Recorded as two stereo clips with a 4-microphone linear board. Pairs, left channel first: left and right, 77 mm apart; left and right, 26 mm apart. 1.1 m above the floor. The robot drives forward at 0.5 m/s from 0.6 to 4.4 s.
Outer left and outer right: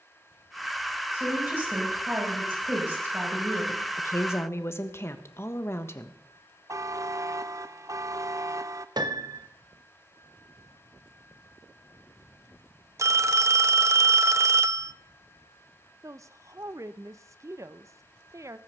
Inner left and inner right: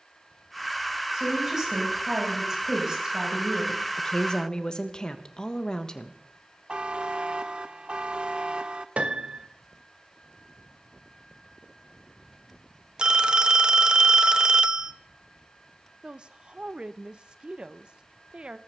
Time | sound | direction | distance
1.1 | a woman speaking | 25° right (ahead or behind) | 5.5 m
4.0 | a woman speaking | 35° left (ahead or behind) | 1.3 m
6.7 | a buzzer | 45° right (ahead or behind) | 0.7 m
9.0 | a piano | 65° right (ahead or behind) | 1.3 m
13.0 | a phone ringing | 40° right (ahead or behind) | 0.7 m
16.0 | a woman speaking | 40° right (ahead or behind) | 0.8 m